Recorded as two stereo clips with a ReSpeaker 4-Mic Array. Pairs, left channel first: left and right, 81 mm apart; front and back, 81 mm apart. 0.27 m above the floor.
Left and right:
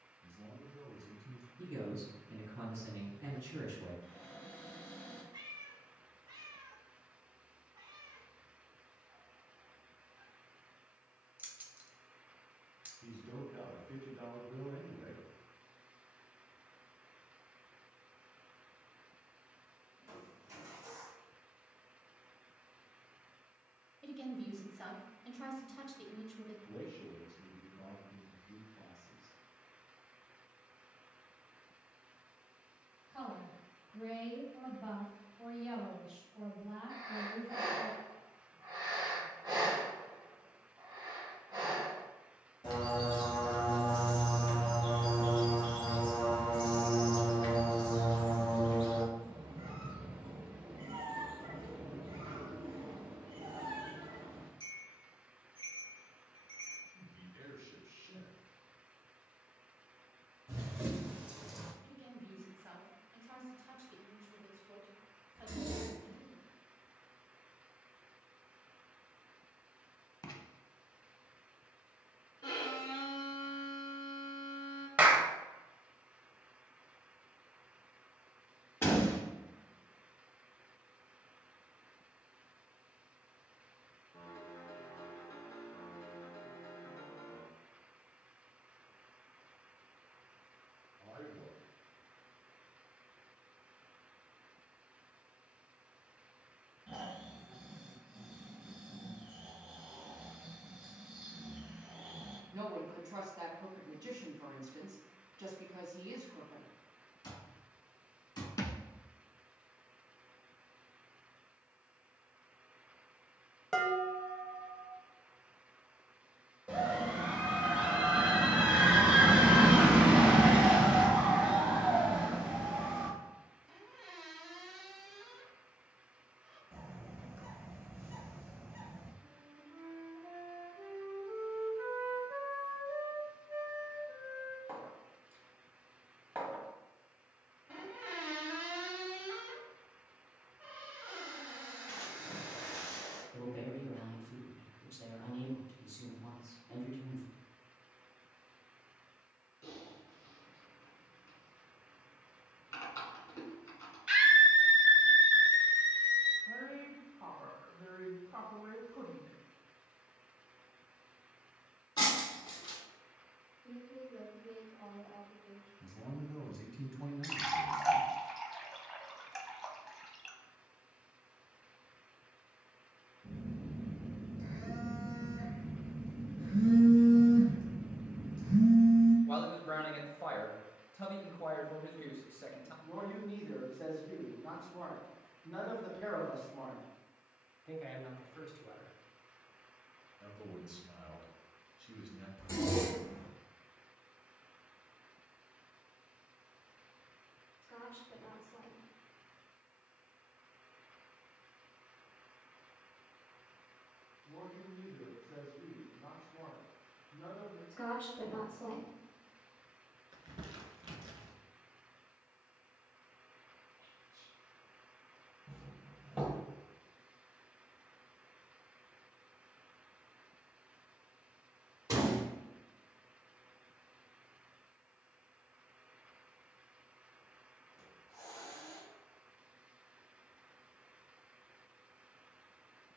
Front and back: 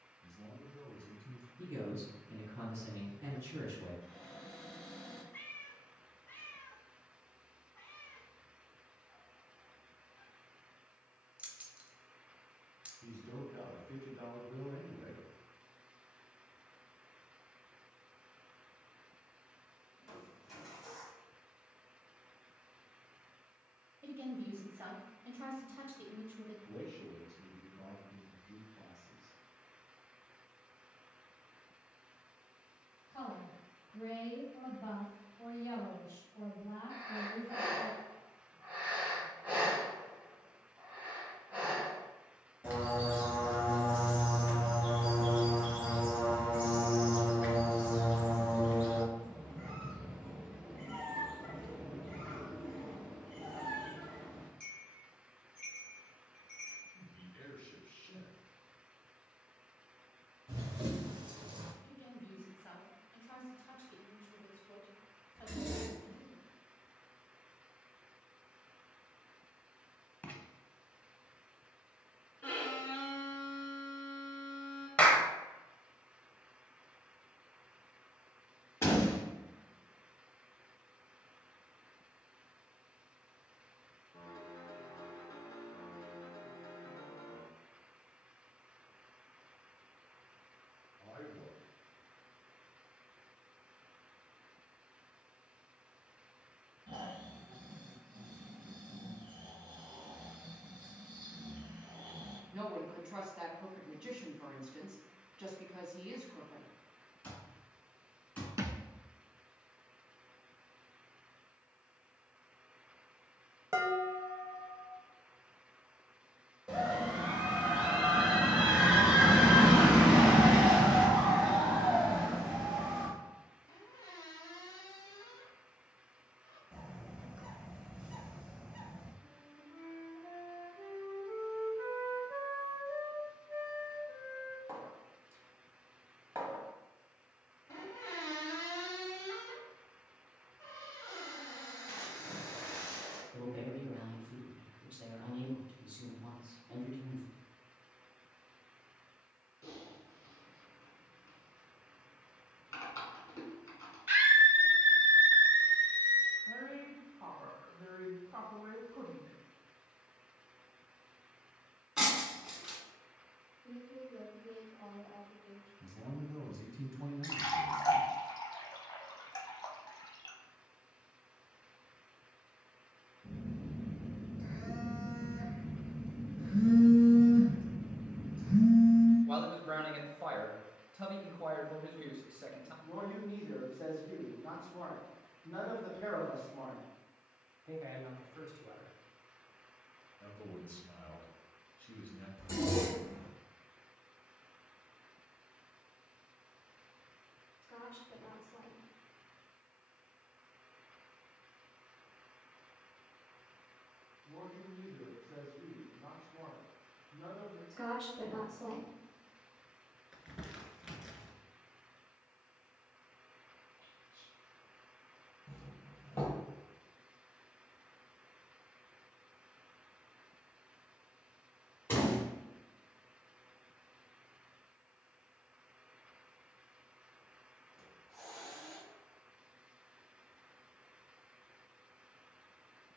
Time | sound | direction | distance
0.2 | a man speaking | 85° right | 0.9 m
1.6 | a man speaking | 140° right | 1.5 m
4.0 | a cupboard door | 70° left | 1.2 m
5.3 | a cat meowing | 65° right | 0.6 m
11.4 | keys jangling | 130° right | 0.6 m
13.0 | a man speaking | 145° right | 1.9 m
20.0 | crushing | 90° right | 1.9 m
24.0 | a woman speaking | 175° left | 1.0 m
26.6 | a man speaking | 95° left | 1.5 m
33.1 | a woman speaking | 15° right | 1.7 m
36.9 | breathing | 115° right | 1.4 m
42.6 | a bird | 105° left | 2 m
49.1 | a squeak | 90° right | 1.6 m
54.6 | a bell | 75° left | 2.0 m
56.9 | a man speaking | 65° right | 1.3 m
60.5 | running footsteps | 140° right | 1.5 m
61.8 | a woman speaking | 50° right | 1.3 m
65.3 | a zipper | 100° right | 2.0 m
70.2 | writing | 65° left | 0.6 m
72.4 | a violin | 65° left | 0.8 m
75.0 | a clap | 50° right | 0.7 m
78.8 | a door slam | 45° left | 0.9 m
84.1 | a piano | 40° left | 0.6 m
91.0 | a man speaking | 75° right | 1.5 m
96.9 | snoring | 165° right | 1.2 m
102.5 | a woman speaking | 105° right | 1.6 m
107.2 | an alarm clock | 70° left | 1.6 m
108.6 | a thud | 130° left | 0.5 m
113.7 | dishes clattering | 170° left | 0.7 m
116.7 | a scream | 125° right | 1.3 m
123.7 | a squeak | straight ahead | 0.6 m
126.7 | a bird | 115° right | 0.9 m
129.2 | a flute | 130° right | 2 m
134.7 | a clink | 145° right | 0.8 m
137.7 | a squeak | 30° right | 0.9 m
141.9 | a splash | 45° left | 1.1 m
143.3 | a man speaking | 115° left | 1.5 m
149.6 | typing on a keyboard | 50° left | 1.8 m
154.1 | a scream | 150° right | 1.0 m
156.5 | a woman speaking | 125° right | 1.4 m
162.0 | breaking glass | 100° left | 1.2 m
163.6 | a woman speaking | 30° right | 1.7 m
165.8 | a man speaking | 175° left | 1.3 m
167.2 | a splash | straight ahead | 0.7 m
173.2 | a phone buzzing | 110° right | 1.5 m
179.3 | a man speaking | 120° left | 1.0 m
182.8 | a man speaking | 30° left | 1.6 m
187.7 | a man speaking | 170° left | 1.1 m
190.2 | a man speaking | 25° right | 0.9 m
192.4 | a zipper | 45° left | 1.2 m
197.6 | a woman speaking | 45° left | 1.5 m
204.2 | a man speaking | 110° left | 1.4 m
207.7 | a woman speaking | 80° left | 1.0 m
210.1 | crumpling | 100° right | 0.7 m
213.8 | whispering | 120° right | 1.8 m
215.5 | a doorbell | 20° right | 1.5 m
221.9 | a door slam | 60° right | 1.3 m
227.8 | a hiss | 90° left | 1.7 m